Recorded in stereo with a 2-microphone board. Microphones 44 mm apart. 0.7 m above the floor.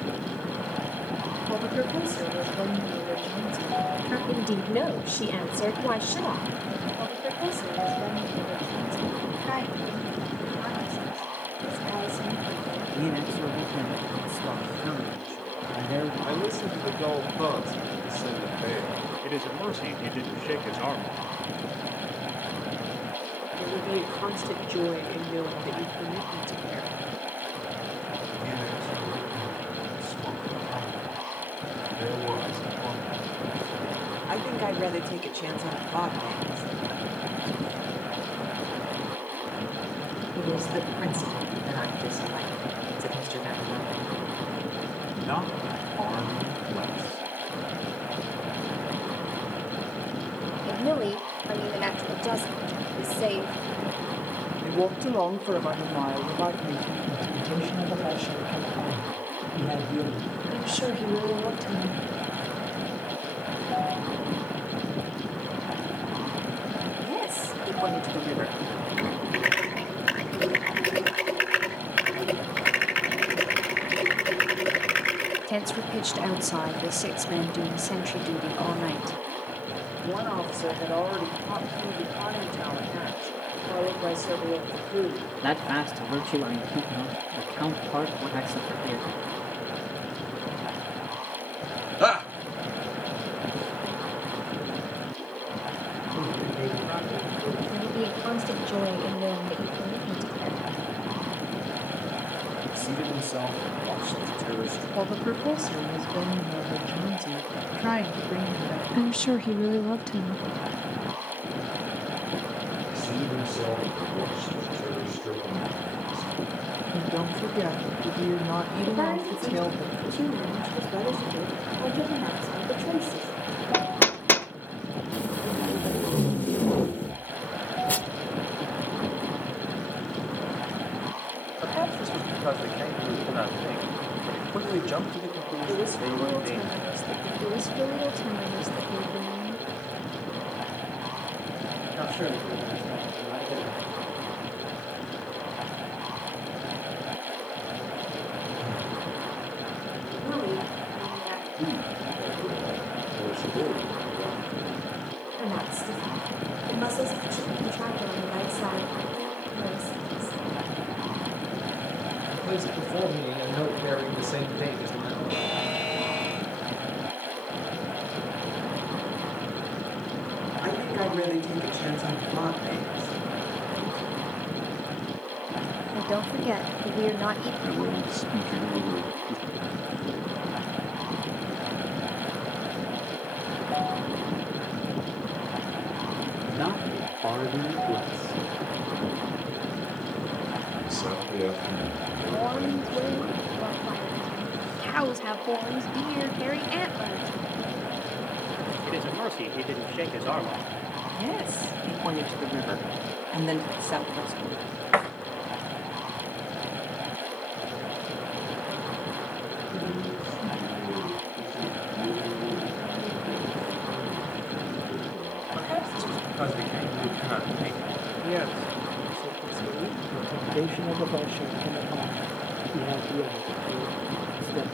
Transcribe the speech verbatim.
Call the professor was one you already answered. Indeed, no, she answered. Why should I? Call the professor was one you already answered. Try again. Miss Allison. The inexorable tenant of the spot countermeasure. And there I listened to the dull thuds of the descending veil. It is a mercy he didn't shake his arm off. There would be a constant joy in knowing that you permit me to bear. There was one. I think I'd rather take a chance on a clock dance. It is the principle that I dislike, said Mister Van. Not far less. If Millie, I mean the natural doesn't, is safe. We walked along for about a mile without meeting the temptation of the fashion campaign. He had yielded. I'm sure he really loved me. Yes, he pointed to the river. Tents were pitched outside with six men doing sentry duty all night. One officer had already popped through the conning tower hatch, followed by several of the crew. That fast virtue I am keeping up will count part of what I suffer here. Ah! There will be a constant joy in knowing that you permit me to care. He seated himself and watched the terrorist. While the professor was bending over Jonesy, trying to bring him back. I'm sure he really loved him. He seated himself and watched the terrorist strip on the And don't forget, if you're not eating off the tail, but two rooms as well as you do, I'll give him outside the traces. Perhaps this was because the kangaroo could not think, but he quickly jumped to the conclusion that they were in danger. It was filial tenderness that made them known. Now surely we understand the right way. And that's the fact. The muscles of the cheek contracted on the right side. Placed before me a note bearing the same date as my own. I think I'd rather take a chance on plot names. And don't forget that we are not equal. Speaking over. Not farther less. Saturday afternoon. Horns, cows have horns, deer carry antlers. It is a mercy he didn't shake his arm off. Yes, he pointed to the river, and then to the southwest. Perhaps this was because the kangaroo cannot think. Yes. The temptation of the flesh came upon him. He had the other.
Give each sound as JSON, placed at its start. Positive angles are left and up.
{"t": 1.5, "sound": "a woman speaking", "side_deg": -45, "distance_m": 7.0}
{"t": 4.3, "sound": "a woman speaking", "side_deg": 35, "distance_m": 1.0}
{"t": 7.0, "sound": "a woman speaking", "side_deg": -75, "distance_m": 4.0}
{"t": 12.9, "sound": "a man speaking", "side_deg": -55, "distance_m": 1.0}
{"t": 16.2, "sound": "a man speaking", "side_deg": -80, "distance_m": 4.0}
{"t": 19.2, "sound": "a man speaking", "side_deg": 10, "distance_m": 0.7}
{"t": 23.6, "sound": "a woman speaking", "side_deg": -65, "distance_m": 2.5}
{"t": 28.4, "sound": "a man speaking", "side_deg": -30, "distance_m": 5.5}
{"t": 34.3, "sound": "a woman speaking", "side_deg": -45, "distance_m": 2.5}
{"t": 40.3, "sound": "a woman speaking", "side_deg": -40, "distance_m": 4.0}
{"t": 45.1, "sound": "a man speaking", "side_deg": -55, "distance_m": 4.5}
{"t": 50.6, "sound": "a woman speaking", "side_deg": 10, "distance_m": 2.0}
{"t": 54.6, "sound": "a woman speaking", "side_deg": -35, "distance_m": 1.5}
{"t": 57.1, "sound": "a man speaking", "side_deg": -20, "distance_m": 5.5}
{"t": 60.5, "sound": "a woman speaking", "side_deg": -25, "distance_m": 6.5}
{"t": 67.0, "sound": "a woman speaking", "side_deg": -65, "distance_m": 2.5}
{"t": 69.0, "sound": "typing on a keyboard", "side_deg": -40, "distance_m": 5.5}
{"t": 75.5, "sound": "a woman speaking", "side_deg": 0, "distance_m": 1.2}
{"t": 80.0, "sound": "a woman speaking", "side_deg": -65, "distance_m": 3.0}
{"t": 85.4, "sound": "a man speaking", "side_deg": -15, "distance_m": 0.8}
{"t": 92.0, "sound": "a shout", "side_deg": -20, "distance_m": 1.3}
{"t": 96.2, "sound": "a man speaking", "side_deg": -55, "distance_m": 6.5}
{"t": 97.7, "sound": "a woman speaking", "side_deg": -45, "distance_m": 3.0}
{"t": 102.7, "sound": "a man speaking", "side_deg": -55, "distance_m": 4.0}
{"t": 105.0, "sound": "a woman speaking", "side_deg": -25, "distance_m": 1.4}
{"t": 108.9, "sound": "a woman speaking", "side_deg": 25, "distance_m": 0.5}
{"t": 112.9, "sound": "a man speaking", "side_deg": -25, "distance_m": 3.5}
{"t": 116.9, "sound": "a woman speaking", "side_deg": -25, "distance_m": 2.0}
{"t": 118.9, "sound": "a woman speaking", "side_deg": -60, "distance_m": 3.5}
{"t": 123.7, "sound": "hammering", "side_deg": 55, "distance_m": 1.0}
{"t": 125.1, "sound": "tape being pulled", "side_deg": 40, "distance_m": 0.5}
{"t": 131.6, "sound": "a man speaking", "side_deg": -20, "distance_m": 3.0}
{"t": 135.7, "sound": "a woman speaking", "side_deg": -45, "distance_m": 1.9}
{"t": 137.4, "sound": "a woman speaking", "side_deg": -20, "distance_m": 0.5}
{"t": 142.0, "sound": "a man speaking", "side_deg": -65, "distance_m": 7.5}
{"t": 148.6, "sound": "breathing", "side_deg": -80, "distance_m": 9.5}
{"t": 150.0, "sound": "a woman speaking", "side_deg": -65, "distance_m": 9.5}
{"t": 151.6, "sound": "a man speaking", "side_deg": -10, "distance_m": 6.0}
{"t": 155.4, "sound": "a woman speaking", "side_deg": -70, "distance_m": 6.5}
{"t": 162.3, "sound": "a man speaking", "side_deg": -75, "distance_m": 5.5}
{"t": 165.3, "sound": "a buzzer", "side_deg": -20, "distance_m": 2.0}
{"t": 170.6, "sound": "a woman speaking", "side_deg": -60, "distance_m": 9.0}
{"t": 175.9, "sound": "a woman speaking", "side_deg": -35, "distance_m": 1.0}
{"t": 177.6, "sound": "a man speaking", "side_deg": 5, "distance_m": 0.7}
{"t": 186.5, "sound": "a man speaking", "side_deg": -65, "distance_m": 1.8}
{"t": 190.8, "sound": "a man speaking", "side_deg": -25, "distance_m": 6.0}
{"t": 192.3, "sound": "a woman speaking", "side_deg": 20, "distance_m": 0.9}
{"t": 198.8, "sound": "a man speaking", "side_deg": -40, "distance_m": 1.4}
{"t": 201.1, "sound": "a woman speaking", "side_deg": -40, "distance_m": 1.6}
{"t": 204.9, "sound": "a door slam", "side_deg": -65, "distance_m": 2.5}
{"t": 209.7, "sound": "a man speaking", "side_deg": -70, "distance_m": 8.0}
{"t": 215.6, "sound": "a man speaking", "side_deg": -20, "distance_m": 4.5}
{"t": 218.2, "sound": "a woman speaking", "side_deg": -45, "distance_m": 2.0}
{"t": 220.1, "sound": "a man speaking", "side_deg": -40, "distance_m": 1.3}